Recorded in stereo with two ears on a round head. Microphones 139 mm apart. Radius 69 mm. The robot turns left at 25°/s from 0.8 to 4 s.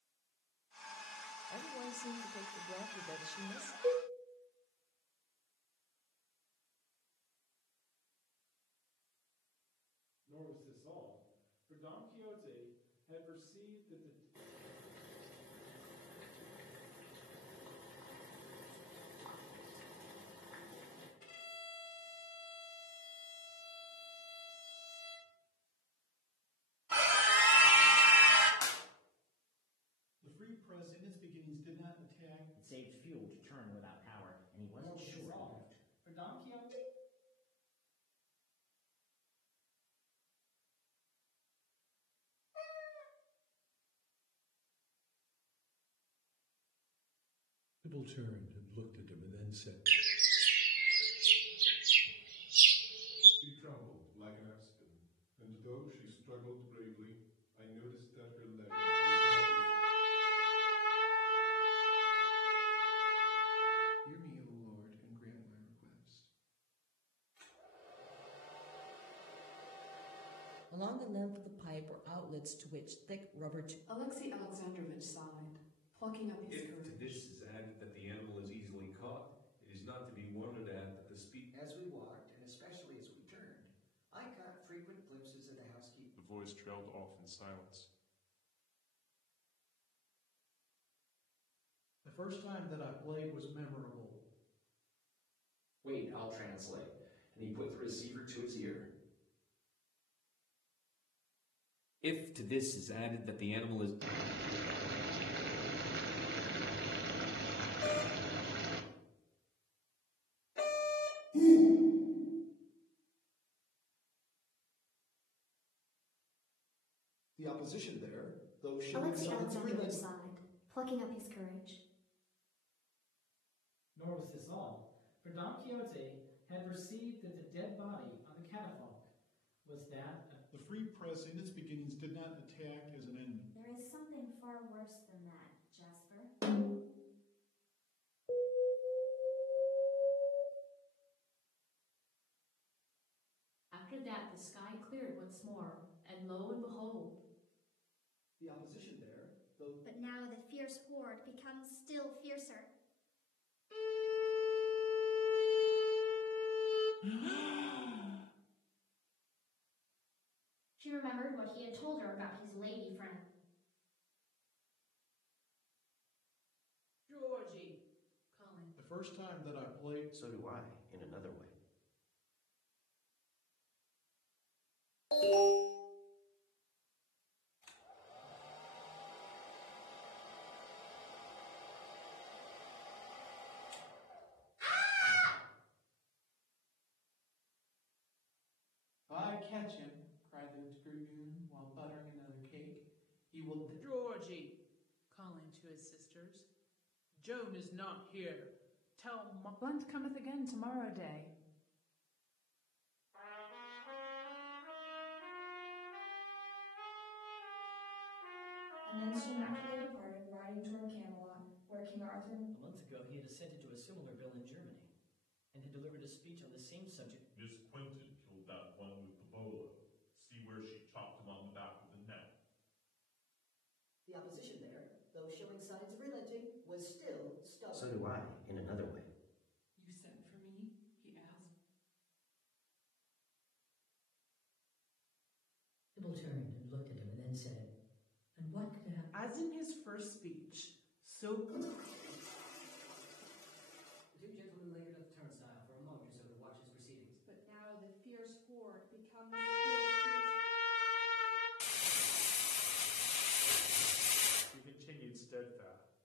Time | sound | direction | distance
1.5 | a woman speaking | 40° left | 0.5 m
3.8 | a cowbell | 20° right (ahead or behind) | 0.5 m
10.3 | a man speaking | 45° right (ahead or behind) | 3.5 m
14.3 | boiling | 10° right (ahead or behind) | 2.5 m
21.2 | a violin | 45° left (ahead or behind) | 1.6 m
26.9 | a scream | 15° right (ahead or behind) | 1.5 m
28.6 | a clap | 25° left (ahead or behind) | 0.7 m
30.2 | a man speaking | 45° right (ahead or behind) | 2.5 m
32.6 | a man speaking | 15° left (ahead or behind) | 0.7 m
34.8 | a man speaking | 55° left (ahead or behind) | 3 m
36.7 | a cowbell | 55° left (ahead or behind) | 2.5 m
42.5 | a cat meowing | 40° left (ahead or behind) | 1.7 m
47.8 | a man speaking | 55° right (ahead or behind) | 0.8 m
49.9 | a bird | 55° right (ahead or behind) | 0.6 m
53.4 | a man speaking | 45° right (ahead or behind) | 4 m
58.7 | a trumpet | 10° right (ahead or behind) | 3 m
64.0 | a man speaking | 65° left (ahead or behind) | 1.0 m
67.4 | a hair dryer | 10° right (ahead or behind) | 2 m
70.7 | a woman speaking | 55° right (ahead or behind) | 0.6 m
73.9 | a woman speaking | 55° left (ahead or behind) | 1.9 m
76.5 | a man speaking | 75° left (ahead or behind) | 1.3 m
81.5 | a man speaking | 25° right (ahead or behind) | 2 m
86.2 | a man speaking | 35° left (ahead or behind) | 0.6 m
92.0 | a man speaking | 25° left (ahead or behind) | 1.0 m
95.8 | a man speaking | 20° right (ahead or behind) | 3.5 m
102.0 | a man speaking | 40° left (ahead or behind) | 0.5 m
104.0 | boiling | 70° right (ahead or behind) | 0.8 m
107.8 | a doorbell | 60° left (ahead or behind) | 1.0 m
111.3 | a shout | 60° left (ahead or behind) | 1.2 m
117.4 | a man speaking | 30° left (ahead or behind) | 1.3 m
118.9 | a woman speaking | centre (ahead or behind) | 1.1 m
124.0 | a man speaking | 70° left (ahead or behind) | 2.5 m
130.5 | a man speaking | 45° left (ahead or behind) | 1.1 m
133.6 | a woman speaking | 70° left (ahead or behind) | 1.2 m
136.4 | a snare drum | 20° right (ahead or behind) | 1.2 m
138.3 | an alarm | 35° left (ahead or behind) | 0.9 m
143.7 | a woman speaking | centre (ahead or behind) | 1.5 m
148.4 | a man speaking | 55° left (ahead or behind) | 1.3 m
149.8 | a woman speaking | 70° left (ahead or behind) | 1.0 m
153.7 | a violin | 10° left (ahead or behind) | 0.6 m
157.0 | a gasp | 40° left (ahead or behind) | 0.5 m
160.8 | a woman speaking | 10° left (ahead or behind) | 3 m
167.1 | a woman speaking | centre (ahead or behind) | 3.5 m
168.8 | a man speaking | 35° left (ahead or behind) | 1.0 m
170.1 | a man speaking | 10° left (ahead or behind) | 1.1 m
175.1 | an alarm | 55° left (ahead or behind) | 2.5 m
177.6 | a hair dryer | 20° left (ahead or behind) | 1.4 m
184.6 | a scream | 20° right (ahead or behind) | 3.5 m
189.1 | a woman speaking | 35° left (ahead or behind) | 3 m
193.8 | a woman speaking | 5° left (ahead or behind) | 0.7 m
199.6 | a woman speaking | 20° left (ahead or behind) | 0.8 m
203.1 | a trumpet | centre (ahead or behind) | 3 m
208.9 | a woman speaking | centre (ahead or behind) | 4 m
212.5 | a man speaking | 45° right (ahead or behind) | 1.4 m
217.3 | a man speaking | 10° left (ahead or behind) | 3.5 m
224.1 | a man speaking | 30° right (ahead or behind) | 2 m
227.7 | a man speaking | 75° left (ahead or behind) | 0.9 m
229.8 | a woman speaking | 45° left (ahead or behind) | 1.9 m
236.0 | a man speaking | 55° left (ahead or behind) | 2.5 m
239.1 | a woman speaking | 10° left (ahead or behind) | 1.3 m
241.5 | a toilet flushing | 20° left (ahead or behind) | 0.9 m
244.1 | a man speaking | centre (ahead or behind) | 4 m
247.3 | a woman speaking | 35° right (ahead or behind) | 0.8 m
249.3 | a trumpet | 50° left (ahead or behind) | 1.0 m
251.6 | crumpling | 45° left (ahead or behind) | 0.8 m
254.5 | a man speaking | 15° left (ahead or behind) | 0.9 m